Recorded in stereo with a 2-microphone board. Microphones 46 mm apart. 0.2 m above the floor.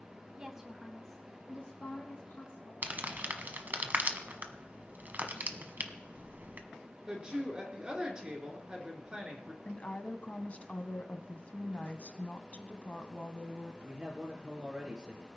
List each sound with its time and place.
0.4 s a woman speaking: 20° right (ahead or behind), 1.3 m; by 2.7 s 40° left (ahead or behind), 2.5 m
2.8 s crumpling: 40° right (ahead or behind), 1.1 m
7.1 s a woman speaking: 20° right (ahead or behind), 3 m
9.7 s a woman speaking: 35° left (ahead or behind), 1.1 m
13.8 s a man speaking: 20° right (ahead or behind), 3 m